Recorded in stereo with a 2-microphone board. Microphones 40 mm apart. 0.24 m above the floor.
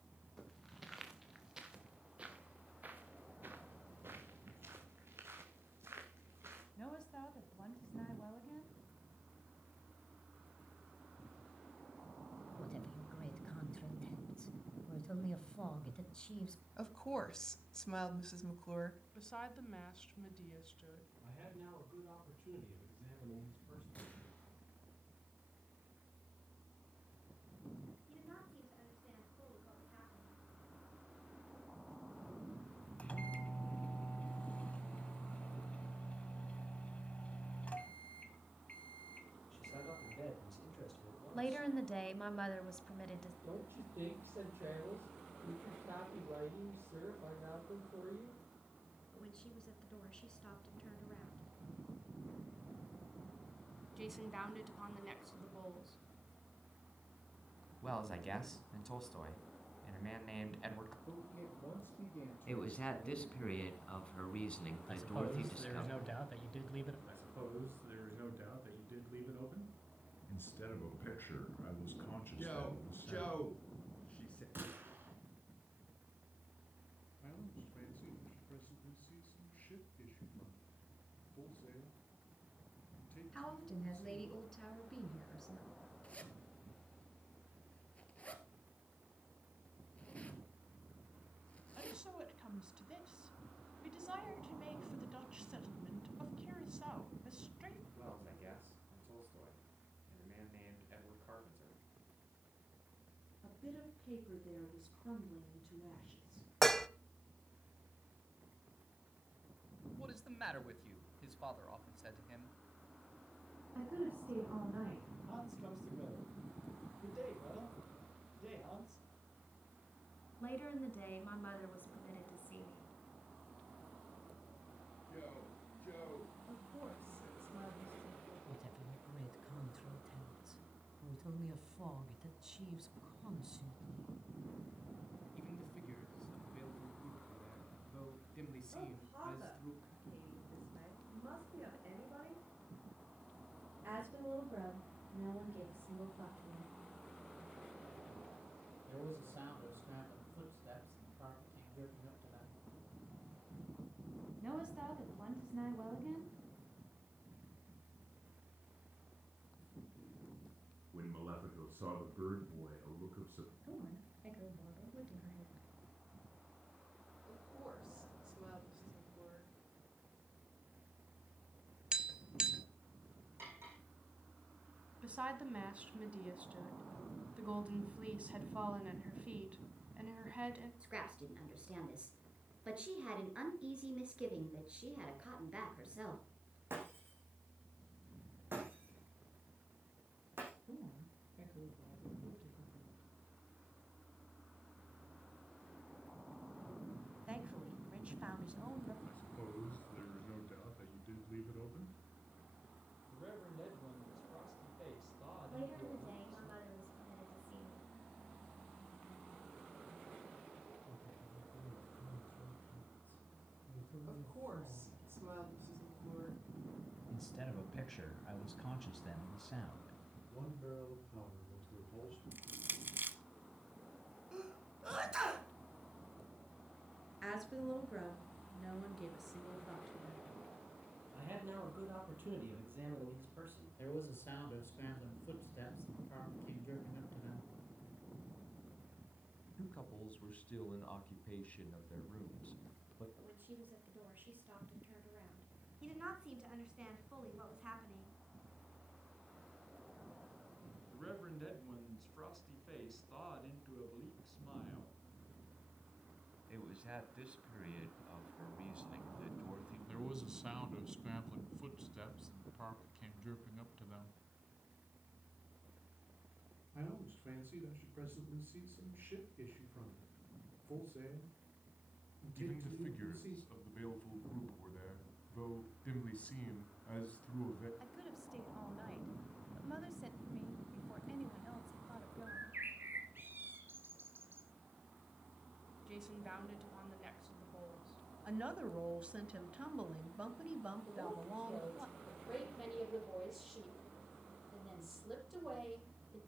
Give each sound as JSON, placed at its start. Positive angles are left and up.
{"t": 0.4, "sound": "footsteps", "side_deg": 5, "distance_m": 2.5}
{"t": 6.8, "sound": "a woman speaking", "side_deg": 20, "distance_m": 1.2}
{"t": 12.6, "sound": "a woman speaking", "side_deg": 20, "distance_m": 1.3}
{"t": 16.8, "sound": "a woman speaking", "side_deg": 15, "distance_m": 1.2}
{"t": 19.1, "sound": "a woman speaking", "side_deg": 15, "distance_m": 0.9}
{"t": 21.2, "sound": "a man speaking", "side_deg": -40, "distance_m": 6.0}
{"t": 23.9, "sound": "a gunshot", "side_deg": 30, "distance_m": 4.5}
{"t": 28.1, "sound": "a woman speaking", "side_deg": -5, "distance_m": 3.5}
{"t": 33.0, "sound": "a microwave", "side_deg": 30, "distance_m": 1.3}
{"t": 39.5, "sound": "a man speaking", "side_deg": 5, "distance_m": 7.0}
{"t": 41.3, "sound": "a woman speaking", "side_deg": 10, "distance_m": 1.4}
{"t": 43.4, "sound": "a woman speaking", "side_deg": -75, "distance_m": 7.5}
{"t": 49.1, "sound": "a woman speaking", "side_deg": 20, "distance_m": 3.5}
{"t": 54.0, "sound": "a woman speaking", "side_deg": -5, "distance_m": 1.6}
{"t": 57.8, "sound": "a man speaking", "side_deg": 10, "distance_m": 1.8}
{"t": 61.1, "sound": "a man speaking", "side_deg": 55, "distance_m": 5.0}
{"t": 62.5, "sound": "a man speaking", "side_deg": 25, "distance_m": 1.8}
{"t": 64.9, "sound": "a man speaking", "side_deg": 10, "distance_m": 1.0}
{"t": 67.1, "sound": "a man speaking", "side_deg": -70, "distance_m": 3.5}
{"t": 70.3, "sound": "a man speaking", "side_deg": 60, "distance_m": 3.0}
{"t": 72.4, "sound": "a man speaking", "side_deg": 30, "distance_m": 3.0}
{"t": 74.5, "sound": "a gunshot", "side_deg": -65, "distance_m": 3.5}
{"t": 77.2, "sound": "a man speaking", "side_deg": 35, "distance_m": 4.0}
{"t": 83.3, "sound": "a woman speaking", "side_deg": 10, "distance_m": 3.0}
{"t": 86.0, "sound": "a zipper", "side_deg": 30, "distance_m": 1.4}
{"t": 91.8, "sound": "a woman speaking", "side_deg": -20, "distance_m": 1.7}
{"t": 98.0, "sound": "a man speaking", "side_deg": -55, "distance_m": 4.5}
{"t": 103.4, "sound": "a woman speaking", "side_deg": -5, "distance_m": 3.0}
{"t": 106.6, "sound": "dishes clattering", "side_deg": 5, "distance_m": 0.6}
{"t": 110.0, "sound": "a man speaking", "side_deg": -10, "distance_m": 1.1}
{"t": 113.8, "sound": "a woman speaking", "side_deg": -55, "distance_m": 2.5}
{"t": 115.3, "sound": "a man speaking", "side_deg": -15, "distance_m": 7.0}
{"t": 120.4, "sound": "a woman speaking", "side_deg": 50, "distance_m": 2.5}
{"t": 125.1, "sound": "a man speaking", "side_deg": 40, "distance_m": 4.0}
{"t": 126.5, "sound": "a woman speaking", "side_deg": -65, "distance_m": 7.0}
{"t": 128.5, "sound": "a woman speaking", "side_deg": -15, "distance_m": 1.6}
{"t": 135.3, "sound": "a man speaking", "side_deg": 15, "distance_m": 2.0}
{"t": 138.7, "sound": "a woman speaking", "side_deg": -55, "distance_m": 4.5}
{"t": 143.8, "sound": "a woman speaking", "side_deg": -60, "distance_m": 5.5}
{"t": 148.9, "sound": "a man speaking", "side_deg": -75, "distance_m": 8.0}
{"t": 154.4, "sound": "a woman speaking", "side_deg": -25, "distance_m": 1.7}
{"t": 160.9, "sound": "a man speaking", "side_deg": -65, "distance_m": 2.5}
{"t": 163.6, "sound": "a woman speaking", "side_deg": -30, "distance_m": 3.5}
{"t": 167.2, "sound": "a woman speaking", "side_deg": -20, "distance_m": 7.0}
{"t": 171.9, "sound": "tapping", "side_deg": -20, "distance_m": 0.6}
{"t": 173.4, "sound": "cutlery clinking", "side_deg": -70, "distance_m": 8.0}
{"t": 175.0, "sound": "a woman speaking", "side_deg": -35, "distance_m": 1.5}
{"t": 180.8, "sound": "a woman speaking", "side_deg": -25, "distance_m": 4.0}
{"t": 186.7, "sound": "breaking glass", "side_deg": -65, "distance_m": 5.5}
{"t": 190.7, "sound": "a woman speaking", "side_deg": -40, "distance_m": 4.5}
{"t": 197.3, "sound": "a woman speaking", "side_deg": -30, "distance_m": 1.4}
{"t": 199.0, "sound": "a man speaking", "side_deg": 40, "distance_m": 3.0}
{"t": 203.1, "sound": "a man speaking", "side_deg": -10, "distance_m": 7.5}
{"t": 205.5, "sound": "a woman speaking", "side_deg": -45, "distance_m": 6.5}
{"t": 210.9, "sound": "a woman speaking", "side_deg": 45, "distance_m": 3.0}
{"t": 214.0, "sound": "a woman speaking", "side_deg": -70, "distance_m": 8.0}
{"t": 217.1, "sound": "a man speaking", "side_deg": 5, "distance_m": 1.3}
{"t": 220.3, "sound": "a man speaking", "side_deg": 10, "distance_m": 6.0}
{"t": 222.3, "sound": "crushing", "side_deg": -60, "distance_m": 0.6}
{"t": 224.3, "sound": "a sneeze", "side_deg": -20, "distance_m": 3.0}
{"t": 227.2, "sound": "a woman speaking", "side_deg": -5, "distance_m": 3.5}
{"t": 231.1, "sound": "a man speaking", "side_deg": -60, "distance_m": 5.5}
{"t": 233.8, "sound": "a man speaking", "side_deg": 75, "distance_m": 4.5}
{"t": 239.6, "sound": "a man speaking", "side_deg": 35, "distance_m": 1.5}
{"t": 243.2, "sound": "a woman speaking", "side_deg": -55, "distance_m": 4.5}
{"t": 245.8, "sound": "a woman speaking", "side_deg": -25, "distance_m": 3.0}
{"t": 250.9, "sound": "a man speaking", "side_deg": 5, "distance_m": 3.0}
{"t": 256.5, "sound": "a man speaking", "side_deg": -30, "distance_m": 1.5}
{"t": 259.9, "sound": "a man speaking", "side_deg": -15, "distance_m": 1.4}
{"t": 266.7, "sound": "a man speaking", "side_deg": -60, "distance_m": 5.0}
{"t": 272.4, "sound": "a man speaking", "side_deg": 30, "distance_m": 2.0}
{"t": 277.8, "sound": "a woman speaking", "side_deg": -10, "distance_m": 1.2}
{"t": 282.3, "sound": "a bird", "side_deg": -65, "distance_m": 2.0}
{"t": 285.9, "sound": "a woman speaking", "side_deg": -15, "distance_m": 1.6}
{"t": 288.2, "sound": "a woman speaking", "side_deg": -30, "distance_m": 1.1}
{"t": 290.9, "sound": "a woman speaking", "side_deg": -5, "distance_m": 8.0}